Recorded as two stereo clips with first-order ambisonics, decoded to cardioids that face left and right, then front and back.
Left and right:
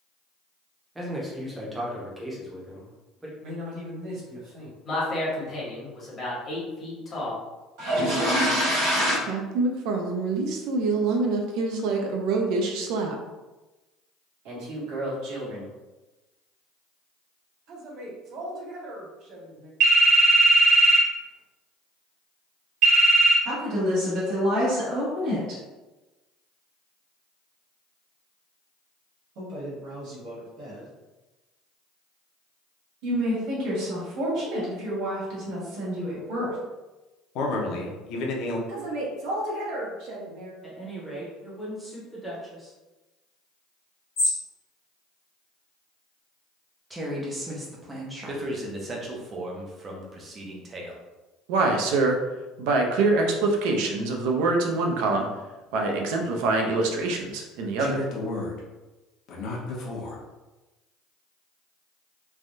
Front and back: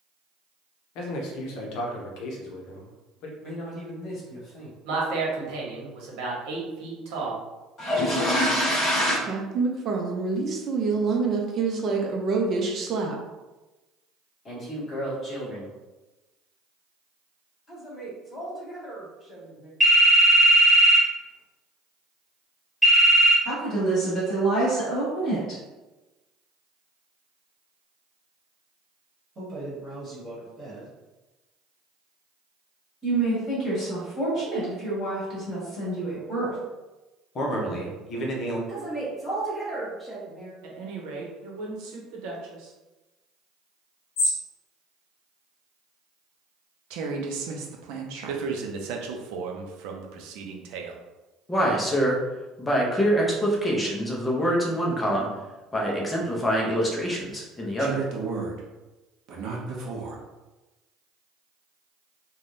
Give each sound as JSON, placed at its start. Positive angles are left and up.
{"t": 0.9, "sound": "a man speaking", "azimuth_deg": -10, "distance_m": 0.7}
{"t": 3.4, "sound": "a man speaking", "azimuth_deg": -55, "distance_m": 1.6}
{"t": 4.8, "sound": "a man speaking", "azimuth_deg": 155, "distance_m": 1.2}
{"t": 7.8, "sound": "a toilet flushing", "azimuth_deg": -65, "distance_m": 1.5}
{"t": 9.3, "sound": "a woman speaking", "azimuth_deg": -120, "distance_m": 0.5}
{"t": 14.4, "sound": "a man speaking", "azimuth_deg": -65, "distance_m": 1.3}
{"t": 17.7, "sound": "a woman speaking", "azimuth_deg": -60, "distance_m": 1.5}
{"t": 19.8, "sound": "a phone ringing", "azimuth_deg": -80, "distance_m": 1.4}
{"t": 23.4, "sound": "a woman speaking", "azimuth_deg": -65, "distance_m": 1.6}
{"t": 29.4, "sound": "a man speaking", "azimuth_deg": -110, "distance_m": 1.5}
{"t": 33.0, "sound": "a woman speaking", "azimuth_deg": -60, "distance_m": 1.6}
{"t": 37.4, "sound": "a man speaking", "azimuth_deg": 55, "distance_m": 0.6}
{"t": 38.7, "sound": "a woman speaking", "azimuth_deg": -90, "distance_m": 1.1}
{"t": 40.6, "sound": "a woman speaking", "azimuth_deg": -175, "distance_m": 0.9}
{"t": 44.2, "sound": "a bird", "azimuth_deg": 30, "distance_m": 0.9}
{"t": 46.9, "sound": "a woman speaking", "azimuth_deg": -175, "distance_m": 0.5}
{"t": 48.3, "sound": "a man speaking", "azimuth_deg": -155, "distance_m": 0.6}
{"t": 51.5, "sound": "a man speaking", "azimuth_deg": -75, "distance_m": 0.5}
{"t": 57.8, "sound": "a man speaking", "azimuth_deg": 135, "distance_m": 0.8}